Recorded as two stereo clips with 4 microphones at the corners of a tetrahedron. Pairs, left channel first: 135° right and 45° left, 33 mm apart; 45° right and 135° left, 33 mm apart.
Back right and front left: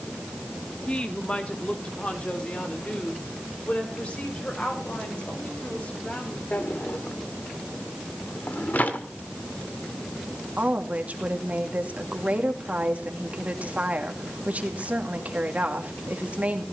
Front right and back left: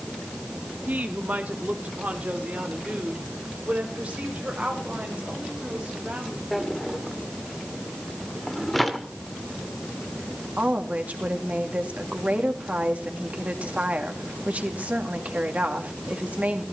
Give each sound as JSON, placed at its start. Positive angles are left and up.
{"t": 0.9, "sound": "a woman speaking", "azimuth_deg": 165, "distance_m": 2.5}
{"t": 6.5, "sound": "a drawer", "azimuth_deg": -140, "distance_m": 1.7}
{"t": 10.6, "sound": "a woman speaking", "azimuth_deg": 90, "distance_m": 2.5}